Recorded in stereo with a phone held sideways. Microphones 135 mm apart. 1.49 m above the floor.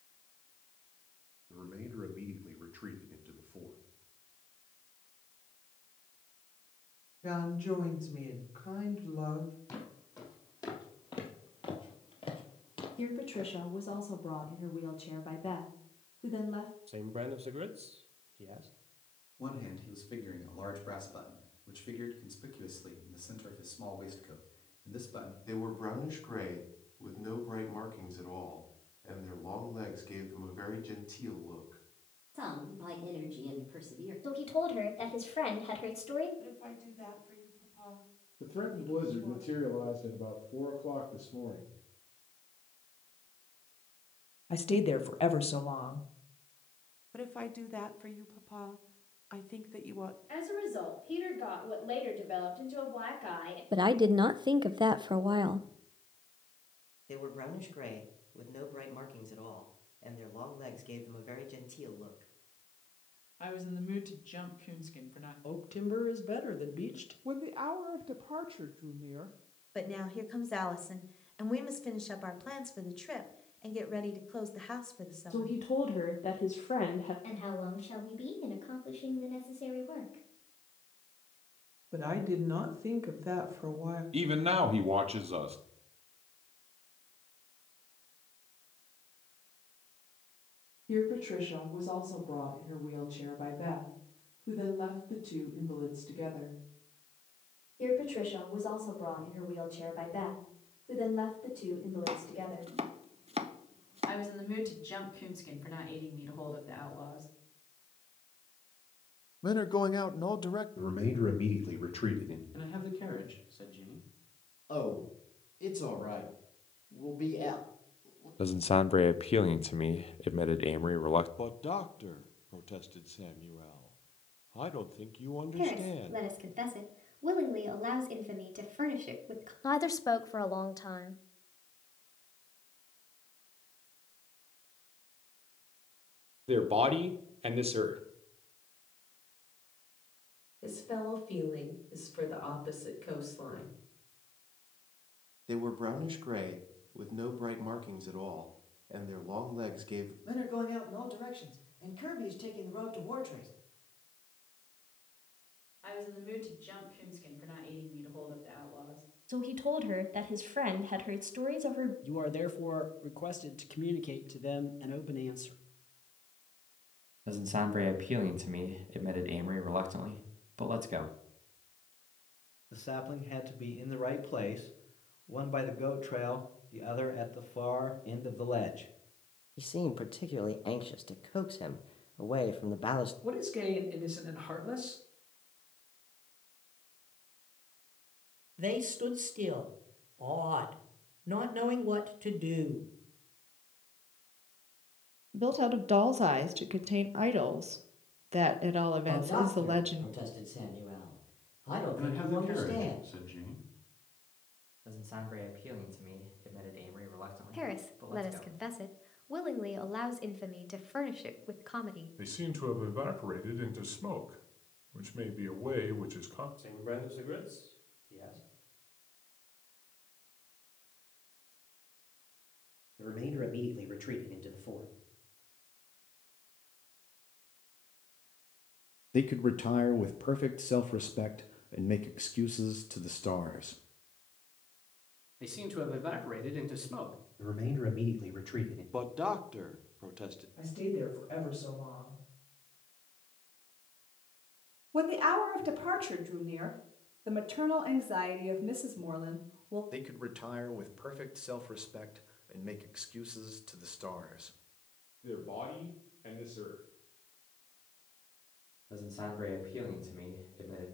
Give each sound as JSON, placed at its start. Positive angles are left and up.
{"t": 1.5, "sound": "a man speaking", "side_deg": -15, "distance_m": 1.9}
{"t": 7.2, "sound": "a woman speaking", "side_deg": 80, "distance_m": 6.0}
{"t": 9.7, "sound": "footsteps", "side_deg": 25, "distance_m": 4.0}
{"t": 13.0, "sound": "a woman speaking", "side_deg": 50, "distance_m": 1.6}
{"t": 16.9, "sound": "a man speaking", "side_deg": -50, "distance_m": 0.9}
{"t": 19.4, "sound": "a man speaking", "side_deg": 35, "distance_m": 3.5}
{"t": 25.5, "sound": "a man speaking", "side_deg": 35, "distance_m": 5.0}
{"t": 32.3, "sound": "a woman speaking", "side_deg": -10, "distance_m": 3.0}
{"t": 34.2, "sound": "a woman speaking", "side_deg": 55, "distance_m": 3.5}
{"t": 36.4, "sound": "a woman speaking", "side_deg": 70, "distance_m": 8.0}
{"t": 38.4, "sound": "a man speaking", "side_deg": 55, "distance_m": 1.7}
{"t": 44.5, "sound": "a woman speaking", "side_deg": 50, "distance_m": 1.1}
{"t": 47.1, "sound": "a woman speaking", "side_deg": 10, "distance_m": 1.1}
{"t": 50.3, "sound": "a woman speaking", "side_deg": 70, "distance_m": 7.5}
{"t": 53.7, "sound": "a woman speaking", "side_deg": -35, "distance_m": 0.6}
{"t": 57.1, "sound": "a man speaking", "side_deg": 70, "distance_m": 1.7}
{"t": 63.4, "sound": "a woman speaking", "side_deg": 75, "distance_m": 1.9}
{"t": 65.4, "sound": "a woman speaking", "side_deg": 65, "distance_m": 1.6}
{"t": 67.2, "sound": "a woman speaking", "side_deg": -45, "distance_m": 0.6}
{"t": 69.8, "sound": "a woman speaking", "side_deg": 5, "distance_m": 1.7}
{"t": 75.3, "sound": "a woman speaking", "side_deg": 65, "distance_m": 1.1}
{"t": 77.2, "sound": "a woman speaking", "side_deg": 55, "distance_m": 2.5}
{"t": 81.9, "sound": "a woman speaking", "side_deg": -25, "distance_m": 1.6}
{"t": 84.1, "sound": "a man speaking", "side_deg": -50, "distance_m": 0.9}
{"t": 90.9, "sound": "a woman speaking", "side_deg": 65, "distance_m": 3.0}
{"t": 97.8, "sound": "a woman speaking", "side_deg": 85, "distance_m": 6.5}
{"t": 102.1, "sound": "chopping", "side_deg": -50, "distance_m": 0.8}
{"t": 104.1, "sound": "a woman speaking", "side_deg": 30, "distance_m": 4.0}
{"t": 109.4, "sound": "a man speaking", "side_deg": 35, "distance_m": 0.6}
{"t": 110.8, "sound": "a man speaking", "side_deg": 50, "distance_m": 2.0}
{"t": 112.5, "sound": "a man speaking", "side_deg": 40, "distance_m": 2.5}
{"t": 114.7, "sound": "a man speaking", "side_deg": 85, "distance_m": 2.5}
{"t": 118.4, "sound": "a man speaking", "side_deg": 50, "distance_m": 0.6}
{"t": 121.4, "sound": "a man speaking", "side_deg": 55, "distance_m": 0.8}
{"t": 125.5, "sound": "a woman speaking", "side_deg": -80, "distance_m": 1.3}
{"t": 129.6, "sound": "a woman speaking", "side_deg": 30, "distance_m": 0.8}
{"t": 136.5, "sound": "a man speaking", "side_deg": -50, "distance_m": 1.0}
{"t": 140.6, "sound": "a woman speaking", "side_deg": 60, "distance_m": 5.5}
{"t": 145.5, "sound": "a man speaking", "side_deg": -40, "distance_m": 1.4}
{"t": 150.2, "sound": "a man speaking", "side_deg": 40, "distance_m": 3.5}
{"t": 155.8, "sound": "a woman speaking", "side_deg": 15, "distance_m": 5.5}
{"t": 159.3, "sound": "a woman speaking", "side_deg": -80, "distance_m": 1.4}
{"t": 162.0, "sound": "a man speaking", "side_deg": 70, "distance_m": 1.2}
{"t": 167.3, "sound": "a man speaking", "side_deg": -70, "distance_m": 1.4}
{"t": 172.7, "sound": "a man speaking", "side_deg": 70, "distance_m": 1.6}
{"t": 179.6, "sound": "a man speaking", "side_deg": 45, "distance_m": 0.7}
{"t": 183.2, "sound": "a man speaking", "side_deg": -10, "distance_m": 3.0}
{"t": 188.6, "sound": "a man speaking", "side_deg": -85, "distance_m": 1.4}
{"t": 195.3, "sound": "a woman speaking", "side_deg": -55, "distance_m": 0.9}
{"t": 199.1, "sound": "a man speaking", "side_deg": 85, "distance_m": 5.5}
{"t": 202.0, "sound": "a man speaking", "side_deg": 30, "distance_m": 4.0}
{"t": 204.8, "sound": "a man speaking", "side_deg": -20, "distance_m": 2.5}
{"t": 207.5, "sound": "a woman speaking", "side_deg": -5, "distance_m": 1.3}
{"t": 212.2, "sound": "a man speaking", "side_deg": -15, "distance_m": 1.3}
{"t": 216.6, "sound": "a man speaking", "side_deg": 80, "distance_m": 3.5}
{"t": 223.0, "sound": "a man speaking", "side_deg": 85, "distance_m": 3.0}
{"t": 229.1, "sound": "a man speaking", "side_deg": 75, "distance_m": 0.6}
{"t": 235.4, "sound": "a man speaking", "side_deg": -5, "distance_m": 2.5}
{"t": 237.4, "sound": "a man speaking", "side_deg": 45, "distance_m": 4.0}
{"t": 238.9, "sound": "a man speaking", "side_deg": -5, "distance_m": 1.1}
{"t": 240.6, "sound": "a woman speaking", "side_deg": 55, "distance_m": 6.5}
{"t": 244.9, "sound": "a woman speaking", "side_deg": -45, "distance_m": 2.5}
{"t": 249.9, "sound": "a man speaking", "side_deg": -5, "distance_m": 1.4}
{"t": 255.2, "sound": "a man speaking", "side_deg": 75, "distance_m": 2.0}
{"t": 258.9, "sound": "a man speaking", "side_deg": 30, "distance_m": 3.0}